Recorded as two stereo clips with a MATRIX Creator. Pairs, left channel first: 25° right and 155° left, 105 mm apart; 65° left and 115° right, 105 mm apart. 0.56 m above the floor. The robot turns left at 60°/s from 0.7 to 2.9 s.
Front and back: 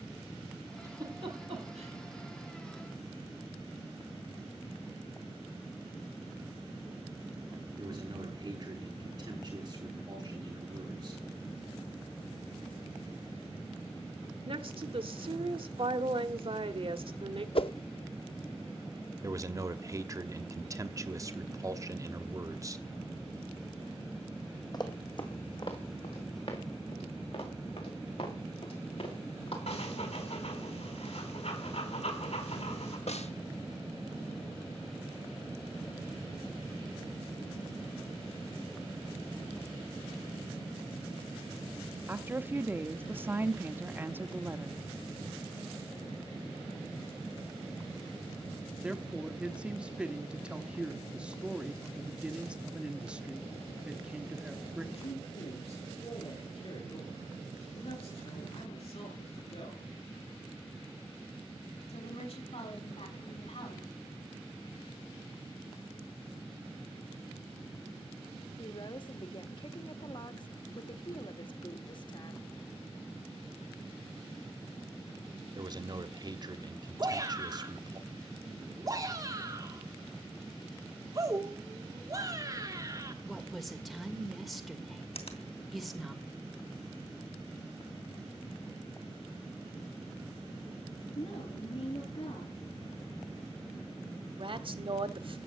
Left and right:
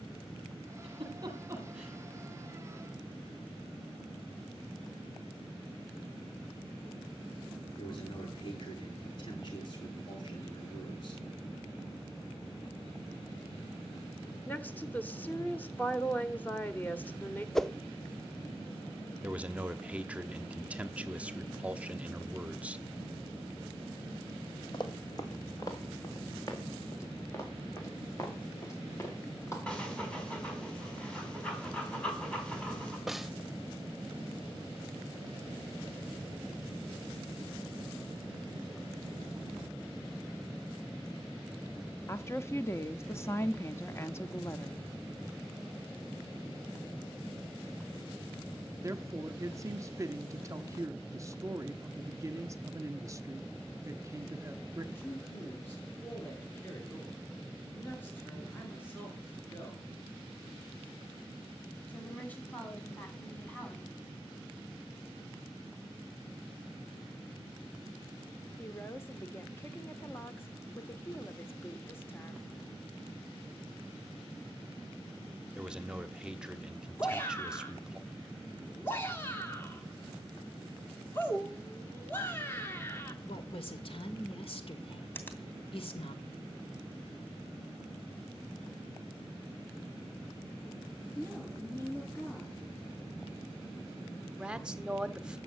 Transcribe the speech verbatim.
There was a note of hatred and contemptuous repulsion in hers. Next to the serious vital anxiety as to the nature. There was a note of hatred and contemptuous repulsion in her words. After a few days, the sign painter answered the letter. Therefore, it seems fitting to tell here the story of the beginnings of an industry that came to have brick-made caves. Perhaps it's time I myself to go. Everyone should follow him back to the palace. He rose and began picking at the logs with the heel of his boot this time. There was a note of hatred and contemptuous repulsion. What was a time yesterday is not. No, in the name of God. Rats gnawed the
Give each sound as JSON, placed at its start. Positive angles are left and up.
{"t": 0.8, "sound": "a giggle", "azimuth_deg": -135, "distance_m": 8.0}
{"t": 7.8, "sound": "a man speaking", "azimuth_deg": 105, "distance_m": 8.5}
{"t": 14.4, "sound": "a woman speaking", "azimuth_deg": 140, "distance_m": 1.4}
{"t": 17.6, "sound": "a whoosh", "azimuth_deg": -20, "distance_m": 0.6}
{"t": 19.2, "sound": "a man speaking", "azimuth_deg": 180, "distance_m": 1.0}
{"t": 24.7, "sound": "running footsteps", "azimuth_deg": 25, "distance_m": 1.7}
{"t": 29.7, "sound": "breathing", "azimuth_deg": -10, "distance_m": 4.5}
{"t": 33.1, "sound": "a snare drum", "azimuth_deg": -25, "distance_m": 0.7}
{"t": 42.1, "sound": "a woman speaking", "azimuth_deg": 105, "distance_m": 0.9}
{"t": 48.8, "sound": "a woman speaking", "azimuth_deg": -130, "distance_m": 1.1}
{"t": 55.0, "sound": "a man speaking", "azimuth_deg": -5, "distance_m": 7.5}
{"t": 61.9, "sound": "a woman speaking", "azimuth_deg": -5, "distance_m": 5.5}
{"t": 68.6, "sound": "a woman speaking", "azimuth_deg": 5, "distance_m": 1.5}
{"t": 75.5, "sound": "a man speaking", "azimuth_deg": 170, "distance_m": 1.2}
{"t": 77.0, "sound": "a shout", "azimuth_deg": 125, "distance_m": 1.5}
{"t": 83.2, "sound": "a woman speaking", "azimuth_deg": 65, "distance_m": 2.5}
{"t": 85.2, "sound": "a finger snap", "azimuth_deg": 0, "distance_m": 2.5}
{"t": 91.2, "sound": "a woman speaking", "azimuth_deg": 5, "distance_m": 9.5}
{"t": 94.4, "sound": "a woman speaking", "azimuth_deg": 170, "distance_m": 1.4}